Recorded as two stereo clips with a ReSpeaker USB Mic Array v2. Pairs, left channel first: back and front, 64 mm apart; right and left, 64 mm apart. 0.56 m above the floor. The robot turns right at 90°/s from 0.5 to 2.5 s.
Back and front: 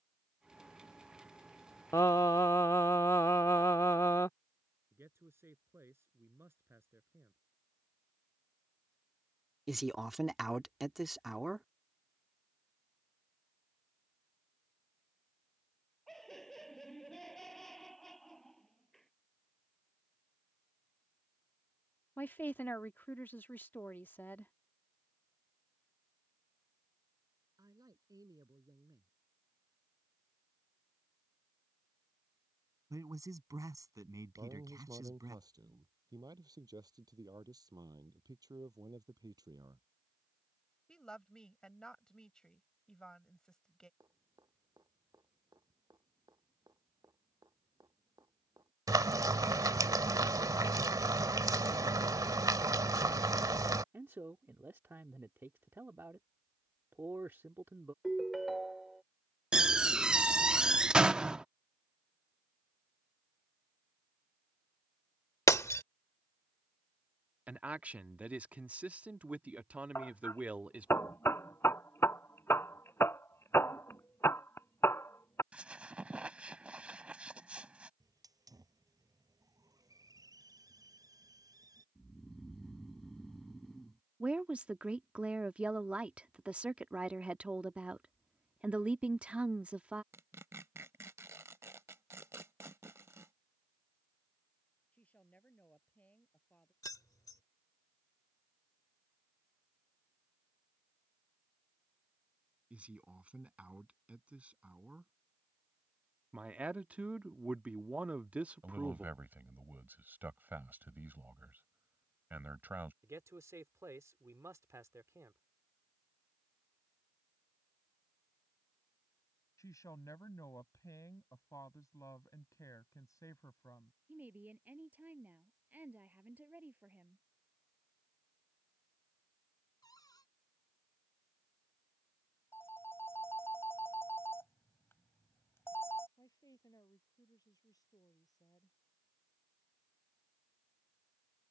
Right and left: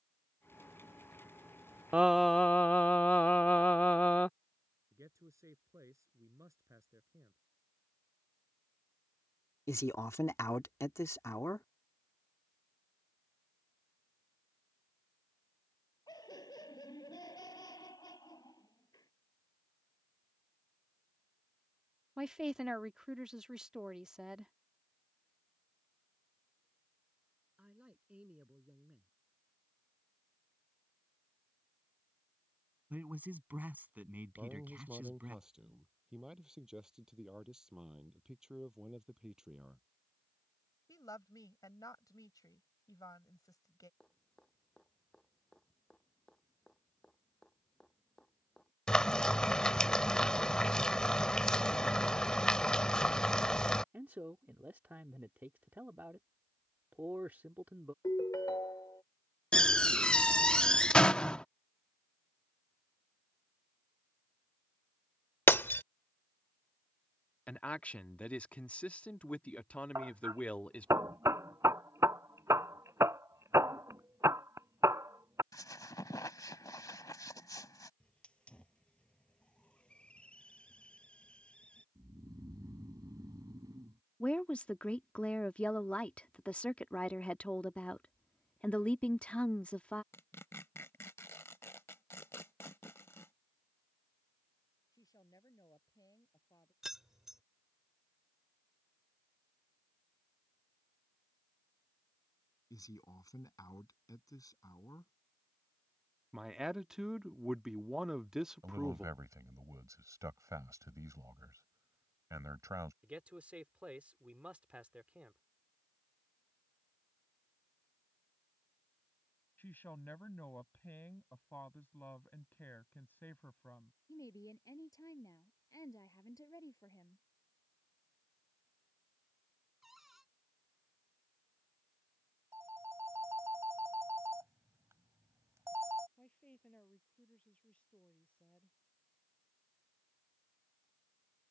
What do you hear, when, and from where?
1.9 s singing: 155° left; by 4.3 s 155° right
4.9 s a man speaking: 50° left
9.7 s a man speaking: 85° right
16.1 s laughter: 95° right
22.2 s a woman speaking: 160° left
27.6 s a man speaking: 15° left
32.9 s a man speaking: 25° left
34.4 s a man speaking: 5° left
40.9 s a woman speaking: 100° right
44.0 s dripping: 10° right
48.9 s frying: 15° right
53.9 s a man speaking: 40° left
58.0 s a ringtone: 90° right
59.5 s a door slam: 50° right
65.5 s breaking glass: 145° right
67.5 s a man speaking: 45° right
70.0 s hammering: 130° left
75.5 s a squeak: 70° right
78.0 s a hiss: 20° right
82.0 s snoring: 90° left
84.2 s a woman speaking: 45° right
90.1 s tearing paper: 45° right
94.9 s a woman speaking: 110° right
96.8 s keys jangling: 170° left
102.7 s a man speaking: 70° right
106.3 s a man speaking: 20° left
108.6 s a man speaking: 60° left
113.0 s a man speaking: 25° left
119.6 s a woman speaking: 150° right
124.1 s a woman speaking: 65° right
129.8 s a cupboard door: 175° left
132.5 s a phone ringing: 130° left
136.2 s a woman speaking: 160° right